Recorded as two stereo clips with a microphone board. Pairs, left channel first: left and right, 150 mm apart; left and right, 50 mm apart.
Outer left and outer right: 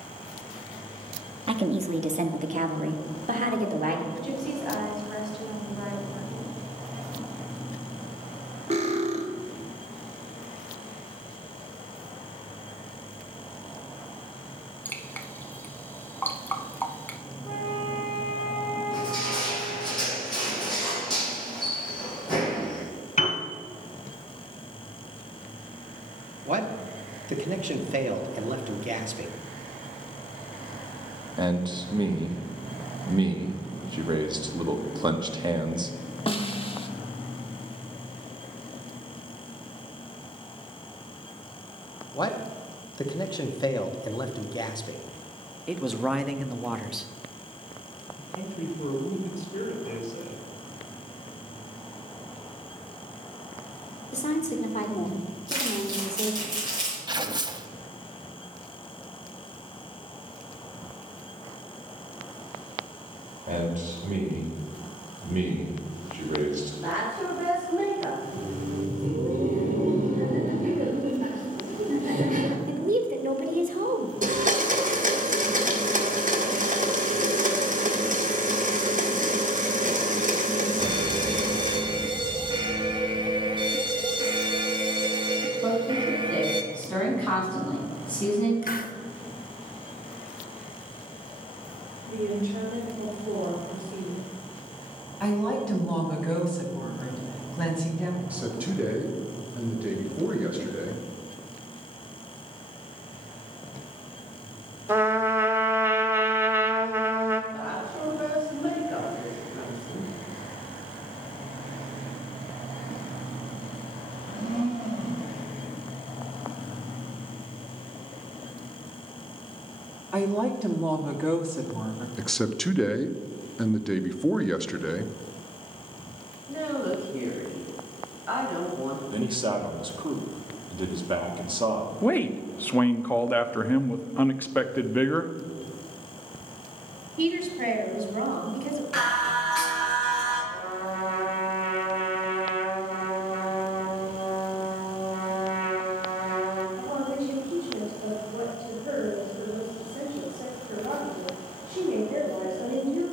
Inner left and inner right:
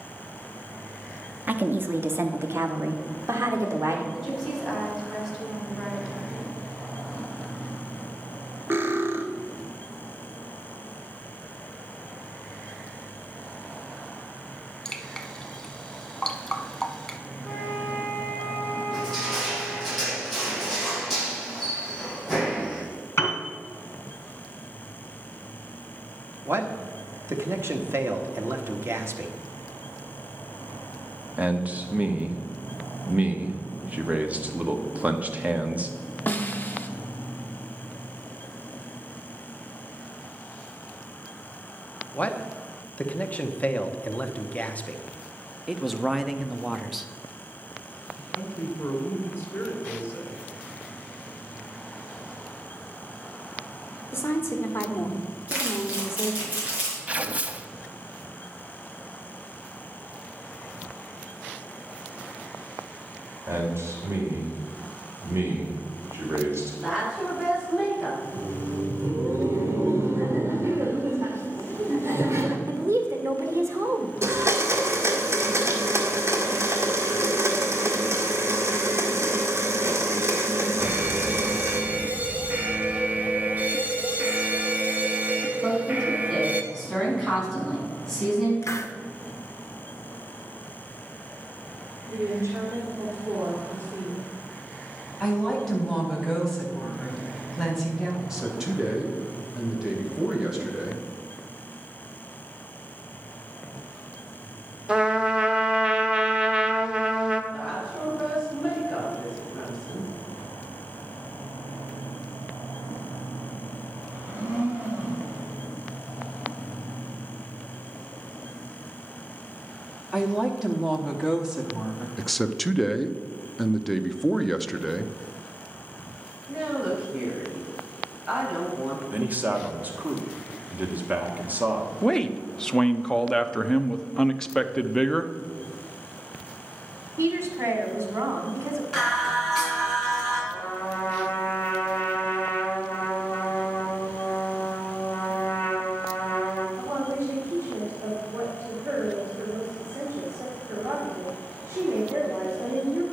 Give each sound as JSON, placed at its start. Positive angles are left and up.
{"t": 1.5, "sound": "a woman speaking", "side_deg": -35, "distance_m": 0.8}
{"t": 4.1, "sound": "a woman speaking", "side_deg": 0, "distance_m": 4.5}
{"t": 8.7, "sound": "cutlery clinking", "side_deg": -50, "distance_m": 1.0}
{"t": 14.8, "sound": "dripping", "side_deg": 10, "distance_m": 1.0}
{"t": 17.4, "sound": "a flute", "side_deg": 35, "distance_m": 5.0}
{"t": 18.9, "sound": "crushing", "side_deg": 5, "distance_m": 5.5}
{"t": 23.2, "sound": "a piano", "side_deg": 55, "distance_m": 2.5}
{"t": 26.4, "sound": "a man speaking", "side_deg": -60, "distance_m": 1.2}
{"t": 31.4, "sound": "a man speaking", "side_deg": -30, "distance_m": 1.0}
{"t": 36.3, "sound": "a snare drum", "side_deg": 40, "distance_m": 0.8}
{"t": 42.1, "sound": "a man speaking", "side_deg": 30, "distance_m": 0.8}
{"t": 45.7, "sound": "a man speaking", "side_deg": -5, "distance_m": 0.7}
{"t": 48.2, "sound": "a man speaking", "side_deg": 50, "distance_m": 3.0}
{"t": 54.1, "sound": "a woman speaking", "side_deg": 50, "distance_m": 1.7}
{"t": 55.5, "sound": "crumpling", "side_deg": -30, "distance_m": 5.0}
{"t": 57.1, "sound": "tearing paper", "side_deg": -30, "distance_m": 0.8}
{"t": 63.5, "sound": "a man speaking", "side_deg": -55, "distance_m": 3.0}
{"t": 66.8, "sound": "a woman speaking", "side_deg": -10, "distance_m": 5.0}
{"t": 68.2, "sound": "laughter", "side_deg": -65, "distance_m": 2.5}
{"t": 72.7, "sound": "a woman speaking", "side_deg": -70, "distance_m": 1.7}
{"t": 74.2, "sound": "a blender", "side_deg": -60, "distance_m": 1.7}
{"t": 80.8, "sound": "an alarm", "side_deg": -30, "distance_m": 1.0}
{"t": 85.6, "sound": "a woman speaking", "side_deg": 10, "distance_m": 5.0}
{"t": 88.6, "sound": "a hiss", "side_deg": 75, "distance_m": 0.9}
{"t": 92.0, "sound": "a woman speaking", "side_deg": -70, "distance_m": 2.0}
{"t": 95.2, "sound": "a woman speaking", "side_deg": 5, "distance_m": 4.0}
{"t": 98.2, "sound": "a man speaking", "side_deg": -10, "distance_m": 3.0}
{"t": 104.9, "sound": "a trumpet", "side_deg": -15, "distance_m": 1.0}
{"t": 107.5, "sound": "a woman speaking", "side_deg": 5, "distance_m": 4.5}
{"t": 114.1, "sound": "a blender", "side_deg": -35, "distance_m": 4.0}
{"t": 120.1, "sound": "a woman speaking", "side_deg": -5, "distance_m": 0.9}
{"t": 122.2, "sound": "a man speaking", "side_deg": 5, "distance_m": 0.5}
{"t": 126.5, "sound": "a woman speaking", "side_deg": -15, "distance_m": 4.5}
{"t": 129.1, "sound": "a man speaking", "side_deg": -35, "distance_m": 1.4}
{"t": 132.0, "sound": "a man speaking", "side_deg": 10, "distance_m": 0.6}
{"t": 137.2, "sound": "a woman speaking", "side_deg": -65, "distance_m": 2.0}
{"t": 138.9, "sound": "singing", "side_deg": 0, "distance_m": 4.5}
{"t": 140.5, "sound": "a trumpet", "side_deg": 45, "distance_m": 2.0}
{"t": 146.8, "sound": "a woman speaking", "side_deg": -55, "distance_m": 2.5}